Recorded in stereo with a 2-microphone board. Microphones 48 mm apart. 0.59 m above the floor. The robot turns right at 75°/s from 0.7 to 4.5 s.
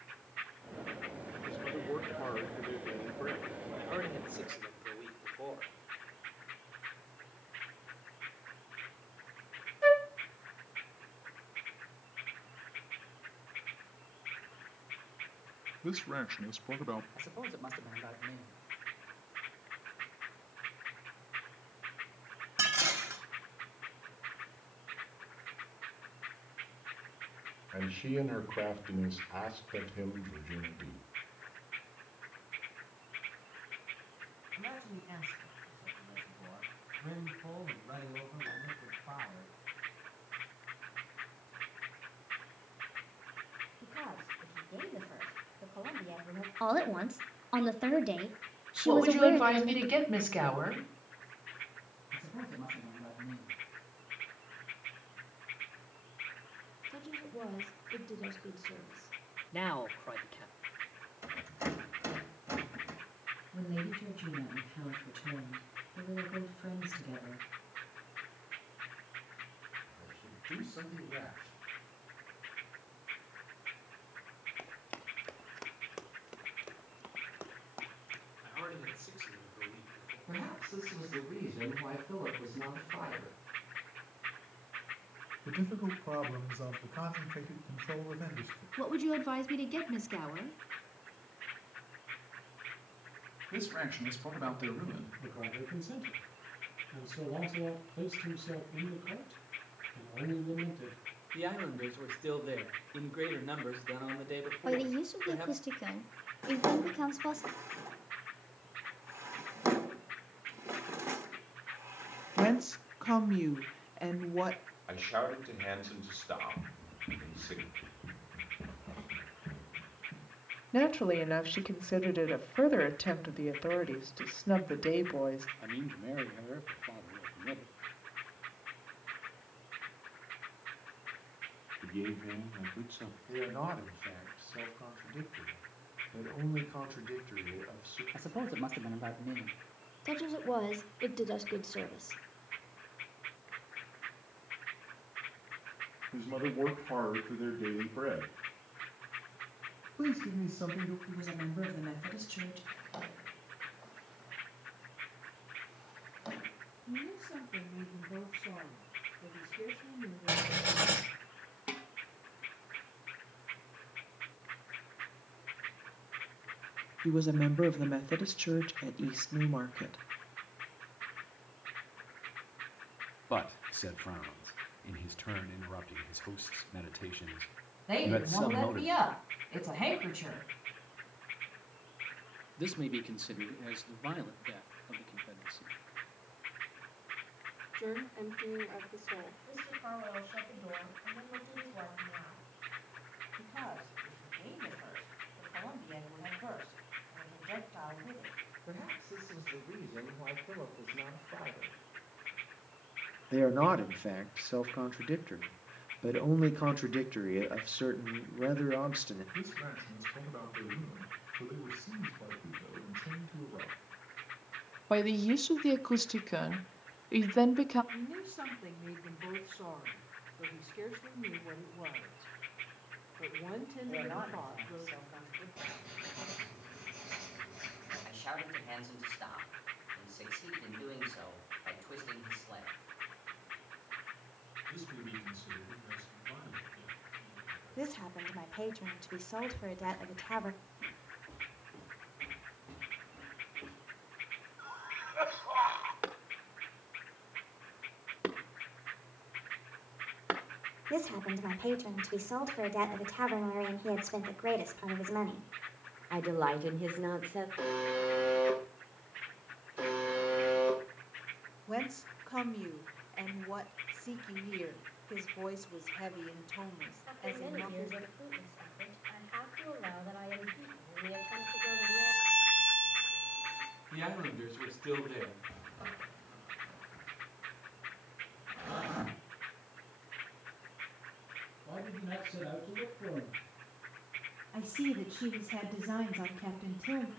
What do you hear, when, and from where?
1.4 s a man speaking: 15° left, 1.1 m; by 3.5 s 170° left, 1.1 m
3.8 s a man speaking: 80° right, 1.7 m; by 5.7 s 30° right, 1.7 m
9.8 s a flute: 5° left (ahead or behind), 1.2 m
15.8 s a man speaking: 15° right (ahead or behind), 0.5 m
17.1 s a man speaking: 65° right (ahead or behind), 2 m
22.6 s dishes clattering: 80° right, 2.5 m
27.7 s a man speaking: 20° right (ahead or behind), 2.5 m
34.6 s a man speaking: 60° right (ahead or behind), 2.5 m
38.5 s a piano: 25° right (ahead or behind), 4.5 m
43.8 s a woman speaking: 70° right (ahead or behind), 2.5 m
46.6 s a woman speaking: 20° right (ahead or behind), 1.0 m
48.9 s a woman speaking: 30° right (ahead or behind), 3 m
52.1 s a man speaking: 25° right (ahead or behind), 6.5 m
56.9 s a woman speaking: 5° left (ahead or behind), 1.8 m
59.5 s a man speaking: 25° left (ahead or behind), 0.6 m
61.2 s a rattle: 75° right (ahead or behind), 1.8 m
63.5 s a woman speaking: 30° right (ahead or behind), 6 m
69.9 s a man speaking: 15° right (ahead or behind), 2 m
74.6 s running footsteps: 45° left (ahead or behind), 0.9 m; by 78.2 s 55° right (ahead or behind), 1.7 m
78.4 s a man speaking: 45° right (ahead or behind), 7.5 m
80.3 s a woman speaking: 40° right (ahead or behind), 5.5 m
85.5 s a man speaking: 60° right (ahead or behind), 2 m
88.8 s a woman speaking: 15° left (ahead or behind), 1.2 m
93.5 s a man speaking: 45° right (ahead or behind), 4 m
95.2 s a man speaking: 30° right (ahead or behind), 8 m
101.3 s a man speaking: 45° right (ahead or behind), 2 m
104.7 s a woman speaking: 15° right (ahead or behind), 0.8 m
106.4 s a drawer: 70° right (ahead or behind), 0.8 m
112.4 s a woman speaking: 10° right (ahead or behind), 0.7 m
114.9 s a man speaking: 40° right (ahead or behind), 3.5 m
116.6 s running footsteps: 55° right (ahead or behind), 2 m; by 120.3 s 15° right (ahead or behind), 4 m
120.7 s a woman speaking: 25° left (ahead or behind), 0.8 m
125.6 s a man speaking: 25° right (ahead or behind), 0.9 m
131.8 s a man speaking: 40° right (ahead or behind), 1.4 m
133.3 s a man speaking: 35° right (ahead or behind), 1.8 m
138.1 s a man speaking: 55° right (ahead or behind), 0.9 m
140.1 s a woman speaking: 10° left (ahead or behind), 1.0 m
146.1 s a man speaking: 60° right (ahead or behind), 2.5 m
151.1 s a woman speaking: 45° right (ahead or behind), 5 m
152.7 s a drawer: 15° right (ahead or behind), 1.9 m
156.9 s a woman speaking: 20° right (ahead or behind), 9.5 m
160.3 s writing: 50° right (ahead or behind), 1.8 m
161.7 s dishes clattering: 30° right (ahead or behind), 1.1 m
167.0 s a woman speaking: 25° right (ahead or behind), 0.9 m
173.3 s a man speaking: 40° left (ahead or behind), 0.9 m
177.9 s a woman speaking: 25° right (ahead or behind), 4.5 m
182.6 s a man speaking: 20° right (ahead or behind), 0.9 m
187.8 s a woman speaking: 50° right (ahead or behind), 1.6 m
189.5 s a woman speaking: 60° right (ahead or behind), 3.5 m
193.4 s a woman speaking: 40° right (ahead or behind), 4 m
198.7 s a woman speaking: 65° right (ahead or behind), 2 m
203.3 s a man speaking: 30° right (ahead or behind), 0.8 m
209.3 s a man speaking: 75° right (ahead or behind), 3 m
214.9 s a woman speaking: 5° left (ahead or behind), 0.7 m
217.9 s a woman speaking: 35° right (ahead or behind), 1.8 m
223.9 s a man speaking: 70° right (ahead or behind), 3.5 m
225.6 s writing: 20° right (ahead or behind), 9.5 m
228.1 s a man speaking: 60° right (ahead or behind), 5 m
234.7 s a man speaking: 50° right (ahead or behind), 7 m
237.8 s a woman speaking: 15° left (ahead or behind), 0.8 m
239.5 s footsteps: 45° right (ahead or behind), 7.5 m; by 243.8 s 40° right (ahead or behind), 4 m
244.6 s a cough: 50° right (ahead or behind), 1.8 m
246.0 s a clap: 40° right (ahead or behind), 1.1 m
250.9 s a woman speaking: 65° right (ahead or behind), 2 m
256.1 s a woman speaking: 40° right (ahead or behind), 1.3 m
257.6 s a buzzer: 40° right (ahead or behind), 5.5 m
261.7 s a woman speaking: 5° left (ahead or behind), 1.1 m
267.1 s a woman speaking: 70° right (ahead or behind), 3 m
271.1 s a violin: 65° right (ahead or behind), 4.5 m
273.9 s a man speaking: 35° right (ahead or behind), 3.5 m
275.5 s a zipper: 65° right (ahead or behind), 5 m
281.6 s a man speaking: 30° right (ahead or behind), 6.5 m
284.5 s a woman speaking: 35° right (ahead or behind), 1.7 m